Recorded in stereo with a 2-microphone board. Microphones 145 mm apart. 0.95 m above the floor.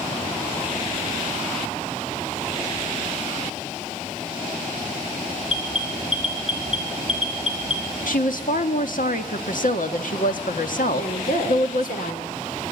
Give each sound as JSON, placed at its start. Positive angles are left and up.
{"t": 5.5, "sound": "an alarm", "side_deg": 40, "distance_m": 3.0}
{"t": 8.1, "sound": "a woman speaking", "side_deg": 70, "distance_m": 1.5}
{"t": 10.9, "sound": "a woman speaking", "side_deg": 80, "distance_m": 3.5}